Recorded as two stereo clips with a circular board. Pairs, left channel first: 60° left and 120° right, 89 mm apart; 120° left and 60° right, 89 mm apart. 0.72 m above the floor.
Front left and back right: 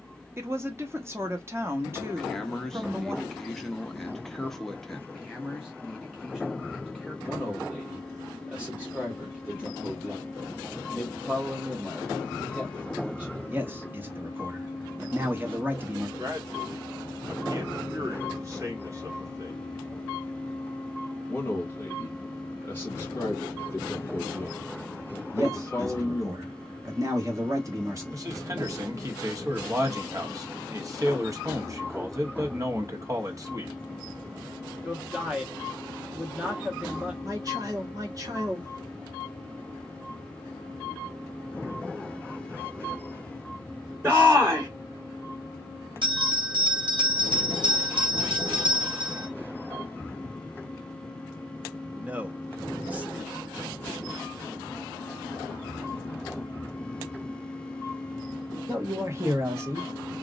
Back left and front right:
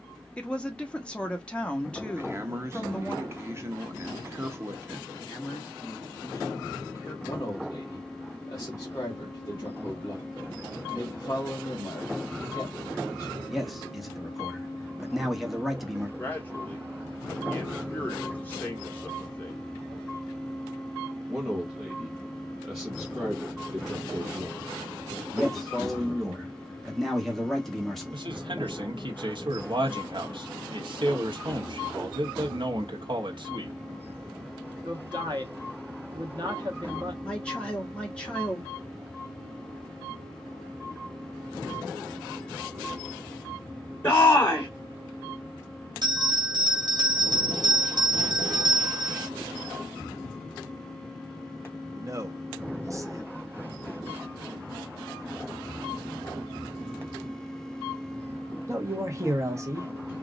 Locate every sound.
0.4 s a woman speaking: 170° right, 0.9 m
2.2 s a man speaking: 25° right, 0.8 m
5.1 s a man speaking: 155° left, 1.6 m
7.2 s a man speaking: 165° left, 1.8 m
13.5 s a man speaking: 150° right, 0.8 m
16.2 s a man speaking: 175° right, 1.6 m
21.3 s a man speaking: 30° left, 1.1 m
25.3 s a man speaking: 155° right, 1.5 m
28.1 s a man speaking: 75° right, 1.0 m
34.8 s a man speaking: 45° right, 1.1 m
37.2 s a man speaking: 165° right, 1.6 m
44.0 s a shout: 170° right, 2 m
46.0 s a bell: 95° right, 1.3 m
51.9 s a man speaking: 60° right, 0.7 m
58.7 s a man speaking: 90° right, 1.1 m